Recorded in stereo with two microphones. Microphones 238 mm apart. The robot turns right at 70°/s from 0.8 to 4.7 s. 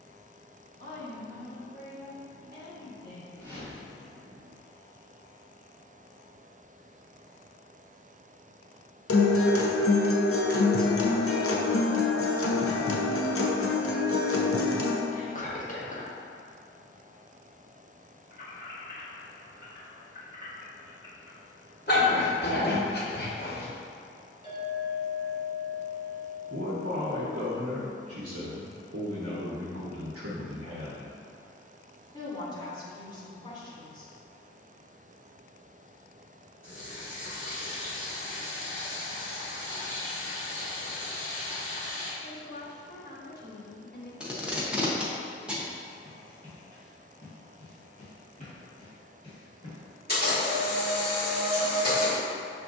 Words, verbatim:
Goodbye, Governor, she said, holding out a wrinkled and trembling hand. He'll want to ask you some questions. This was an opportunity, and if you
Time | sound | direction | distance
0.8 | a woman speaking | 80° right | 1.2 m
3.3 | a whoosh | 10° left | 2.0 m
9.1 | a guitar | 65° left (ahead or behind) | 0.5 m
15.1 | whispering | 35° left (ahead or behind) | 0.7 m
18.3 | keys jangling | 40° left (ahead or behind) | 1.5 m
21.9 | a dog barking | 45° left (ahead or behind) | 1.1 m
24.4 | a clink | 35° left (ahead or behind) | 1.9 m
26.5 | a man speaking | 75° right (ahead or behind) | 0.7 m
32.1 | a woman speaking | 15° left (ahead or behind) | 1.2 m
36.6 | a running tap | 60° left (ahead or behind) | 1.9 m
42.2 | a woman speaking | 45° left (ahead or behind) | 0.6 m
44.2 | tape being pulled | 5° right (ahead or behind) | 0.6 m
46.0 | running footsteps | centre (ahead or behind) | 1.9 m
50.1 | a camera shutter | 40° left (ahead or behind) | 1.7 m